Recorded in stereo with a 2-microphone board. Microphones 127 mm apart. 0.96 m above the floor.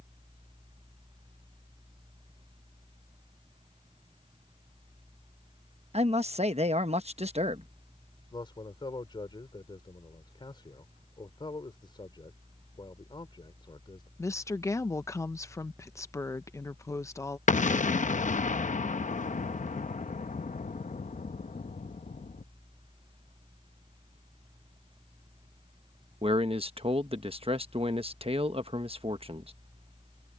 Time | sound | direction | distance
5.9 | a man speaking | 60° right (ahead or behind) | ?
8.3 | a man speaking | 40° left (ahead or behind) | ?
14.2 | a woman speaking | 25° left (ahead or behind) | ?
17.5 | an explosion | 80° left | ?
26.2 | a man speaking | 50° right (ahead or behind) | ?